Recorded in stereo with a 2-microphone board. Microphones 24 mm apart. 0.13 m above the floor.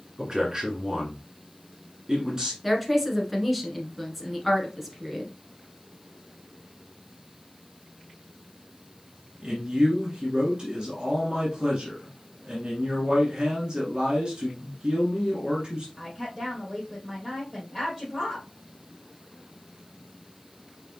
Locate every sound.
0.2 s a man speaking: 35° right (ahead or behind), 2.0 m
2.6 s a woman speaking: centre (ahead or behind), 1.4 m
9.4 s a man speaking: 35° right (ahead or behind), 1.7 m
16.0 s a woman speaking: 5° left (ahead or behind), 3 m